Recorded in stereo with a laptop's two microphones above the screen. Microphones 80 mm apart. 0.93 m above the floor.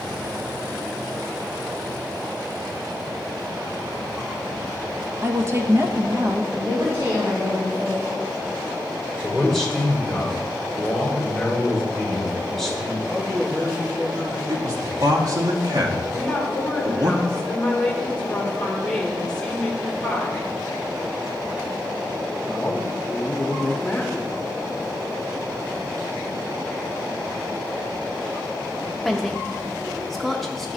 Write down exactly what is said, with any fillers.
I will take nothing now for liberty. The wood steam down, long and narrow as beam, was steamed out of the box in the cat. Work. And my lady was run upon me, and see me in the pie. Well, we will make that. twenty. Scotch.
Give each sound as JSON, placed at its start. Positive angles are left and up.
{"t": 5.2, "sound": "a woman speaking", "side_deg": -35, "distance_m": 0.8}
{"t": 6.5, "sound": "a woman speaking", "side_deg": -40, "distance_m": 4.0}
{"t": 9.2, "sound": "a man speaking", "side_deg": 5, "distance_m": 3.0}
{"t": 13.1, "sound": "a man speaking", "side_deg": -25, "distance_m": 2.5}
{"t": 14.5, "sound": "a man speaking", "side_deg": -50, "distance_m": 1.7}
{"t": 16.1, "sound": "a woman speaking", "side_deg": 10, "distance_m": 3.0}
{"t": 22.4, "sound": "a man speaking", "side_deg": 20, "distance_m": 0.7}
{"t": 29.1, "sound": "a woman speaking", "side_deg": 5, "distance_m": 0.7}